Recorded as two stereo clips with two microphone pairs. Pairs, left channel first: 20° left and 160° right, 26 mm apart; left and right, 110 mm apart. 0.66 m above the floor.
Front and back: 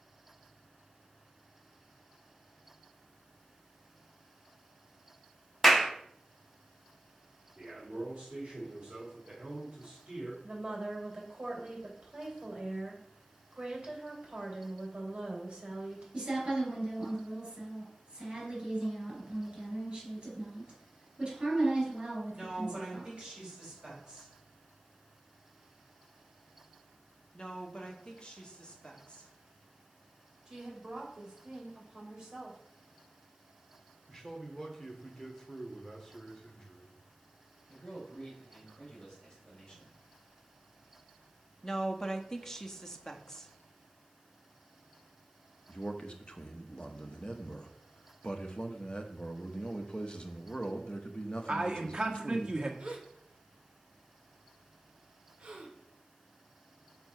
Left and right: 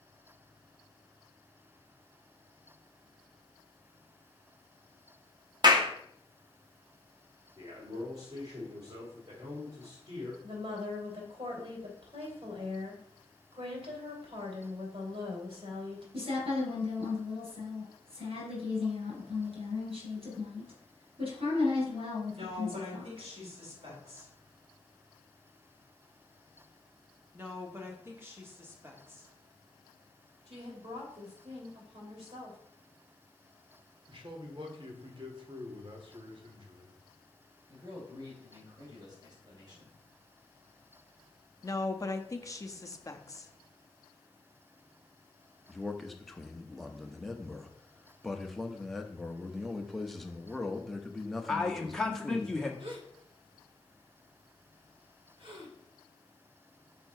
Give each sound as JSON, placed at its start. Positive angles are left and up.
{"t": 5.6, "sound": "a clap", "azimuth_deg": -65, "distance_m": 0.9}
{"t": 7.6, "sound": "a man speaking", "azimuth_deg": -115, "distance_m": 2.5}
{"t": 10.4, "sound": "a woman speaking", "azimuth_deg": -115, "distance_m": 3.0}
{"t": 16.1, "sound": "a woman speaking", "azimuth_deg": -115, "distance_m": 4.0}
{"t": 22.3, "sound": "a woman speaking", "azimuth_deg": -100, "distance_m": 4.0}
{"t": 27.3, "sound": "a woman speaking", "azimuth_deg": -25, "distance_m": 1.5}
{"t": 30.5, "sound": "a woman speaking", "azimuth_deg": -105, "distance_m": 3.0}
{"t": 34.1, "sound": "a man speaking", "azimuth_deg": -55, "distance_m": 1.5}
{"t": 37.7, "sound": "a man speaking", "azimuth_deg": -45, "distance_m": 3.5}
{"t": 41.6, "sound": "a woman speaking", "azimuth_deg": 75, "distance_m": 0.7}
{"t": 45.7, "sound": "a man speaking", "azimuth_deg": 5, "distance_m": 0.8}
{"t": 51.5, "sound": "a man speaking", "azimuth_deg": 170, "distance_m": 1.2}
{"t": 52.8, "sound": "a gasp", "azimuth_deg": -125, "distance_m": 1.3}